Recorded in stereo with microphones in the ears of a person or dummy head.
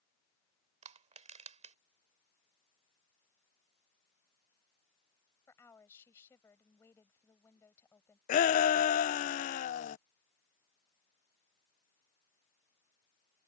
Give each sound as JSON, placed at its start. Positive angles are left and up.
{"t": 0.8, "sound": "crushing", "side_deg": -35}
{"t": 5.5, "sound": "a woman speaking", "side_deg": 15}
{"t": 8.3, "sound": "a shout", "side_deg": 45}